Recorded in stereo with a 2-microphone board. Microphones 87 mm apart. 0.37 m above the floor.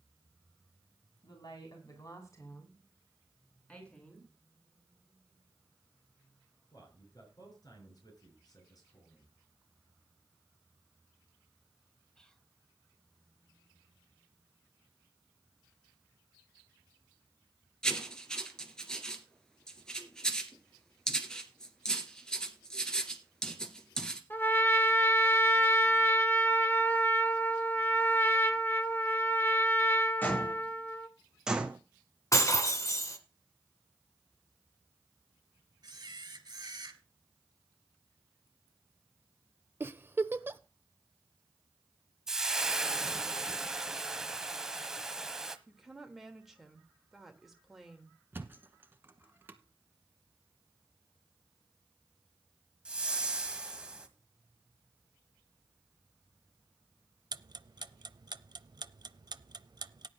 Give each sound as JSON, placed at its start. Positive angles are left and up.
{"t": 1.2, "sound": "a woman speaking", "side_deg": 60, "distance_m": 3.0}
{"t": 6.7, "sound": "a man speaking", "side_deg": 50, "distance_m": 6.5}
{"t": 12.2, "sound": "whispering", "side_deg": 10, "distance_m": 1.8}
{"t": 17.8, "sound": "writing", "side_deg": 10, "distance_m": 2.0}
{"t": 24.3, "sound": "a trumpet", "side_deg": 25, "distance_m": 1.4}
{"t": 30.2, "sound": "footsteps", "side_deg": 20, "distance_m": 1.5}
{"t": 32.3, "sound": "breaking glass", "side_deg": 35, "distance_m": 1.9}
{"t": 35.8, "sound": "a camera shutter", "side_deg": -50, "distance_m": 2.5}
{"t": 39.8, "sound": "a giggle", "side_deg": -25, "distance_m": 0.9}
{"t": 42.3, "sound": "frying", "side_deg": -5, "distance_m": 1.0}
{"t": 45.7, "sound": "a woman speaking", "side_deg": -5, "distance_m": 1.3}
{"t": 48.3, "sound": "a thud", "side_deg": -25, "distance_m": 1.2}
{"t": 52.9, "sound": "a whoosh", "side_deg": -10, "distance_m": 1.7}
{"t": 57.3, "sound": "ticking", "side_deg": -55, "distance_m": 0.6}